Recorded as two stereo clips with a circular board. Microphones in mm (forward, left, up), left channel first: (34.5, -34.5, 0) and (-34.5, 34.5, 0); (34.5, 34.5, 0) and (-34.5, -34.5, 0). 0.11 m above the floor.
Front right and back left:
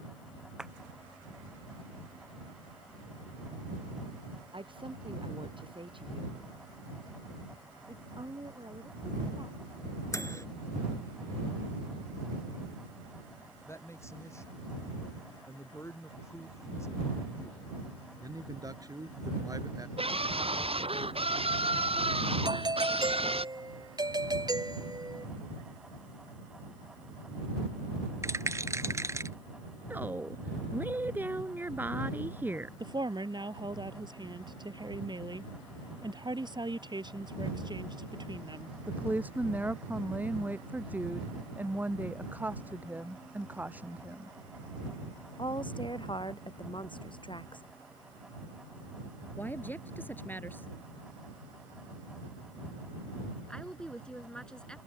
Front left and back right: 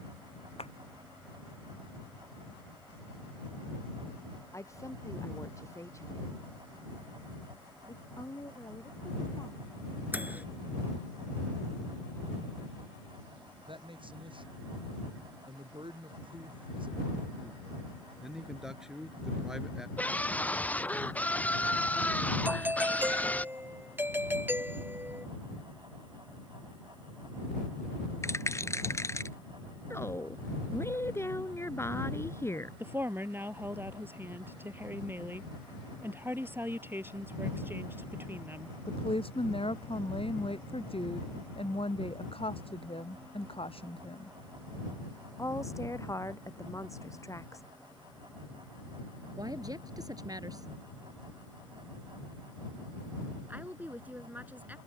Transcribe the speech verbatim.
I've something I want to say to you. It's only early to take it off. That makes an issue, and the burden of proof is upon you. Then he conducts you to the private Oh, lay down your body here. The former now held out his hand to Harry Maylie, and hearty salutations were exchanged between them. The policeman thereupon lay in wait for Jude, and one day accosted him and cautioned him. All stared hard at the monster's tracks. Why object to such matters? I will be with you as much as ever.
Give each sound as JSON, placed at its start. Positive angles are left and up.
{"t": 0.6, "sound": "a clap", "azimuth_deg": 50}
{"t": 4.5, "sound": "a woman speaking", "azimuth_deg": 105}
{"t": 7.9, "sound": "a woman speaking", "azimuth_deg": 95}
{"t": 10.1, "sound": "a microwave", "azimuth_deg": -75}
{"t": 13.7, "sound": "a man speaking", "azimuth_deg": -105}
{"t": 18.2, "sound": "a man speaking", "azimuth_deg": 145}
{"t": 20.0, "sound": "a scream", "azimuth_deg": 120}
{"t": 22.4, "sound": "a doorbell", "azimuth_deg": 160}
{"t": 28.2, "sound": "a rattle", "azimuth_deg": 90}
{"t": 29.9, "sound": "a woman speaking", "azimuth_deg": 80}
{"t": 32.8, "sound": "a woman speaking", "azimuth_deg": 160}
{"t": 38.9, "sound": "a woman speaking", "azimuth_deg": 60}
{"t": 45.4, "sound": "a woman speaking", "azimuth_deg": -10}
{"t": 49.4, "sound": "a woman speaking", "azimuth_deg": -105}
{"t": 53.5, "sound": "a woman speaking", "azimuth_deg": -105}